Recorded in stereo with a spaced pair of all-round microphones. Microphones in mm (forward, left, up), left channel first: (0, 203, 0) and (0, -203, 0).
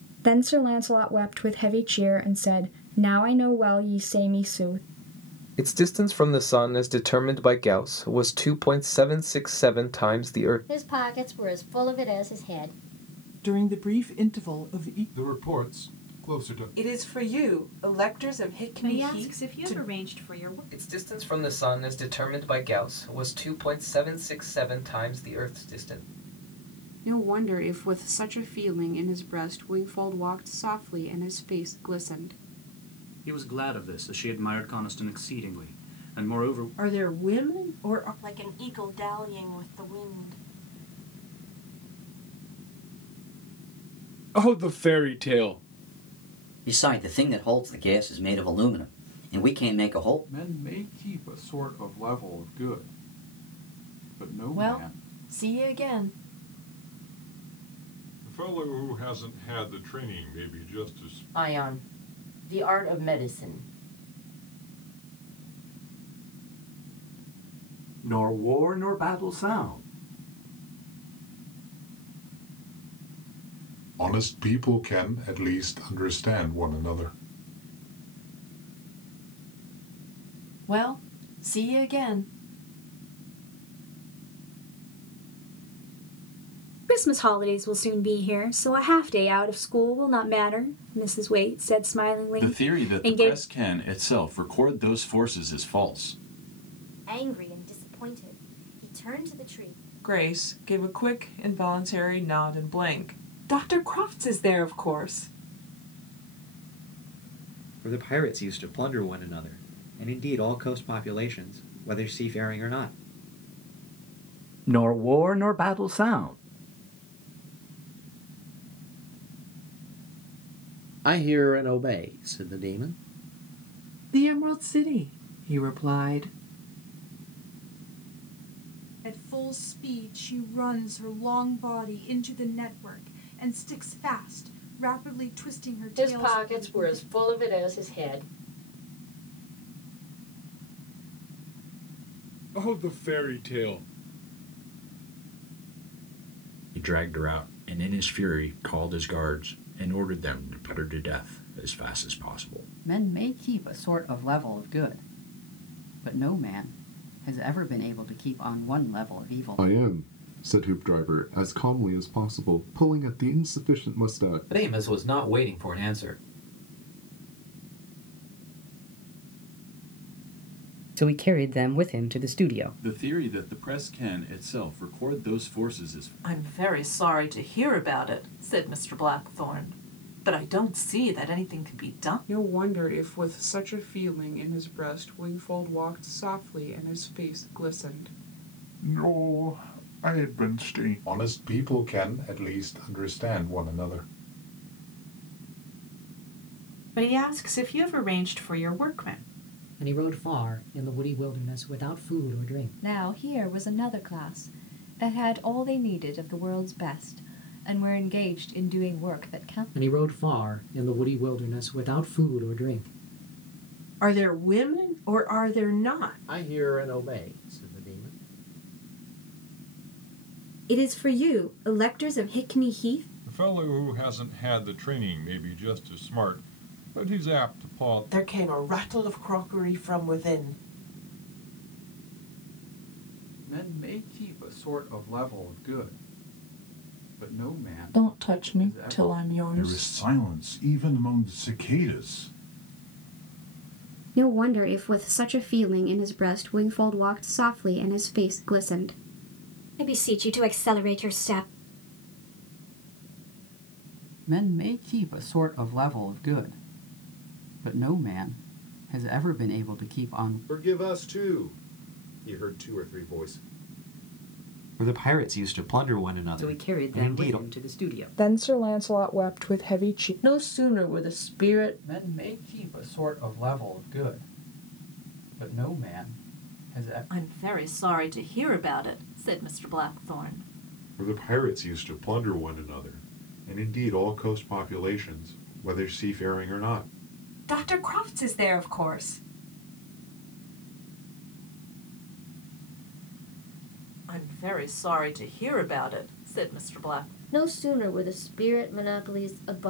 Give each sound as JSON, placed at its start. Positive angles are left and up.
{"t": 0.2, "sound": "a woman speaking", "side_deg": -30, "distance_m": 0.7}
{"t": 5.6, "sound": "a man speaking", "side_deg": 10, "distance_m": 0.7}
{"t": 10.7, "sound": "a woman speaking", "side_deg": 60, "distance_m": 1.3}
{"t": 13.4, "sound": "a woman speaking", "side_deg": 5, "distance_m": 1.2}
{"t": 15.2, "sound": "a man speaking", "side_deg": 80, "distance_m": 4.0}
{"t": 16.8, "sound": "a woman speaking", "side_deg": 85, "distance_m": 3.5}
{"t": 18.8, "sound": "a woman speaking", "side_deg": 40, "distance_m": 2.0}
{"t": 20.7, "sound": "a man speaking", "side_deg": 80, "distance_m": 4.0}
{"t": 27.1, "sound": "a woman speaking", "side_deg": -50, "distance_m": 1.0}
{"t": 33.3, "sound": "a man speaking", "side_deg": 40, "distance_m": 1.5}
{"t": 36.8, "sound": "a woman speaking", "side_deg": 80, "distance_m": 1.2}
{"t": 38.2, "sound": "a woman speaking", "side_deg": 85, "distance_m": 4.0}
{"t": 44.4, "sound": "a man speaking", "side_deg": 0, "distance_m": 1.2}
{"t": 46.7, "sound": "a man speaking", "side_deg": 55, "distance_m": 1.9}
{"t": 50.3, "sound": "a man speaking", "side_deg": 20, "distance_m": 2.5}
{"t": 54.5, "sound": "a woman speaking", "side_deg": -85, "distance_m": 0.7}
{"t": 58.2, "sound": "a man speaking", "side_deg": 80, "distance_m": 3.5}
{"t": 61.3, "sound": "a man speaking", "side_deg": 75, "distance_m": 3.5}
{"t": 68.0, "sound": "a man speaking", "side_deg": 50, "distance_m": 2.5}
{"t": 74.0, "sound": "a man speaking", "side_deg": 70, "distance_m": 2.5}
{"t": 80.7, "sound": "a woman speaking", "side_deg": 75, "distance_m": 1.8}
{"t": 86.9, "sound": "a woman speaking", "side_deg": 40, "distance_m": 1.1}
{"t": 92.4, "sound": "a man speaking", "side_deg": 70, "distance_m": 1.3}
{"t": 97.1, "sound": "a woman speaking", "side_deg": 85, "distance_m": 3.5}
{"t": 100.0, "sound": "a woman speaking", "side_deg": 75, "distance_m": 1.3}
{"t": 103.5, "sound": "a woman speaking", "side_deg": 75, "distance_m": 2.5}
{"t": 107.8, "sound": "a man speaking", "side_deg": 25, "distance_m": 1.3}
{"t": 114.7, "sound": "a man speaking", "side_deg": -5, "distance_m": 0.9}
{"t": 121.0, "sound": "a man speaking", "side_deg": -25, "distance_m": 0.6}
{"t": 124.1, "sound": "a woman speaking", "side_deg": -30, "distance_m": 0.9}
{"t": 129.0, "sound": "a woman speaking", "side_deg": 55, "distance_m": 1.8}
{"t": 136.0, "sound": "a woman speaking", "side_deg": 75, "distance_m": 3.0}
{"t": 142.6, "sound": "a man speaking", "side_deg": 25, "distance_m": 1.4}
{"t": 146.8, "sound": "a man speaking", "side_deg": -35, "distance_m": 1.3}
{"t": 152.8, "sound": "a man speaking", "side_deg": 75, "distance_m": 0.9}
{"t": 159.6, "sound": "a man speaking", "side_deg": -60, "distance_m": 0.7}
{"t": 164.5, "sound": "a man speaking", "side_deg": 70, "distance_m": 2.5}
{"t": 171.0, "sound": "a man speaking", "side_deg": -20, "distance_m": 0.6}
{"t": 172.8, "sound": "a man speaking", "side_deg": -20, "distance_m": 1.6}
{"t": 176.2, "sound": "a woman speaking", "side_deg": 65, "distance_m": 1.9}
{"t": 182.3, "sound": "a woman speaking", "side_deg": 45, "distance_m": 1.7}
{"t": 188.8, "sound": "a man speaking", "side_deg": 80, "distance_m": 1.2}
{"t": 191.1, "sound": "a man speaking", "side_deg": 15, "distance_m": 2.5}
{"t": 197.0, "sound": "a woman speaking", "side_deg": 50, "distance_m": 1.8}
{"t": 199.8, "sound": "a man speaking", "side_deg": 35, "distance_m": 1.9}
{"t": 202.8, "sound": "a woman speaking", "side_deg": 65, "distance_m": 1.0}
{"t": 209.8, "sound": "a man speaking", "side_deg": 35, "distance_m": 1.3}
{"t": 214.0, "sound": "a woman speaking", "side_deg": 65, "distance_m": 1.8}
{"t": 216.3, "sound": "a man speaking", "side_deg": 50, "distance_m": 1.4}
{"t": 220.7, "sound": "a woman speaking", "side_deg": 30, "distance_m": 1.6}
{"t": 223.3, "sound": "a man speaking", "side_deg": -60, "distance_m": 0.6}
{"t": 228.1, "sound": "a woman speaking", "side_deg": 85, "distance_m": 3.5}
{"t": 233.5, "sound": "a man speaking", "side_deg": 65, "distance_m": 2.0}
{"t": 237.9, "sound": "a woman speaking", "side_deg": 75, "distance_m": 2.0}
{"t": 239.6, "sound": "a man speaking", "side_deg": 75, "distance_m": 1.3}
{"t": 244.2, "sound": "a woman speaking", "side_deg": -35, "distance_m": 0.8}
{"t": 249.8, "sound": "a woman speaking", "side_deg": 50, "distance_m": 1.4}
{"t": 254.3, "sound": "a man speaking", "side_deg": -60, "distance_m": 0.8}
{"t": 260.5, "sound": "a man speaking", "side_deg": 70, "distance_m": 2.5}
{"t": 264.8, "sound": "a man speaking", "side_deg": -55, "distance_m": 1.0}
{"t": 266.4, "sound": "a man speaking", "side_deg": 40, "distance_m": 1.4}
{"t": 268.2, "sound": "a woman speaking", "side_deg": 10, "distance_m": 0.7}
{"t": 270.2, "sound": "a woman speaking", "side_deg": 85, "distance_m": 1.2}
{"t": 271.8, "sound": "a man speaking", "side_deg": 75, "distance_m": 3.5}
{"t": 277.1, "sound": "a woman speaking", "side_deg": -45, "distance_m": 1.0}
{"t": 281.0, "sound": "a man speaking", "side_deg": 70, "distance_m": 3.0}
{"t": 287.5, "sound": "a woman speaking", "side_deg": 55, "distance_m": 3.0}
{"t": 294.1, "sound": "a woman speaking", "side_deg": 50, "distance_m": 1.9}
{"t": 297.3, "sound": "a woman speaking", "side_deg": 50, "distance_m": 1.1}